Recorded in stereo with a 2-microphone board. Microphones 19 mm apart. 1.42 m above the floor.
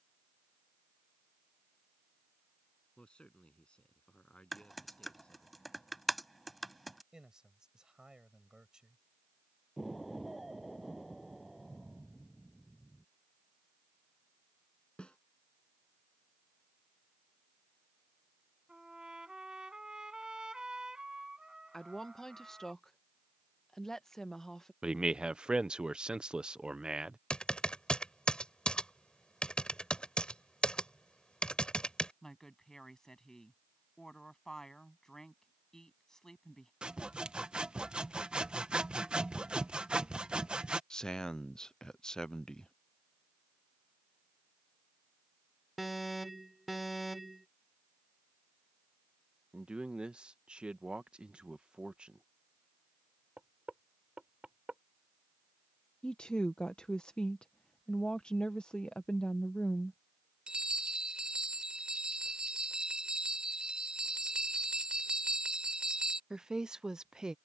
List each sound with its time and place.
3.0 s a man speaking: 75° left (ahead or behind)
4.5 s typing on a keyboard: 5° left (ahead or behind)
7.1 s a man speaking: 40° right (ahead or behind)
9.8 s an explosion: centre (ahead or behind)
15.0 s a snare drum: 70° left (ahead or behind)
18.7 s a trumpet: 50° right (ahead or behind)
21.7 s a woman speaking: 25° left (ahead or behind)
24.8 s a man speaking: 65° right (ahead or behind)
27.3 s typing on a keyboard: 70° left (ahead or behind)
32.2 s a woman speaking: 30° left (ahead or behind)
36.8 s sawing: 65° right (ahead or behind)
40.9 s a man speaking: 40° left (ahead or behind)
45.8 s an alarm: centre (ahead or behind)
49.5 s a man speaking: 75° right (ahead or behind)
53.4 s knocking: 80° right
56.0 s a woman speaking: 70° left (ahead or behind)
60.5 s a bell: 65° right (ahead or behind)
66.3 s a woman speaking: 45° right (ahead or behind)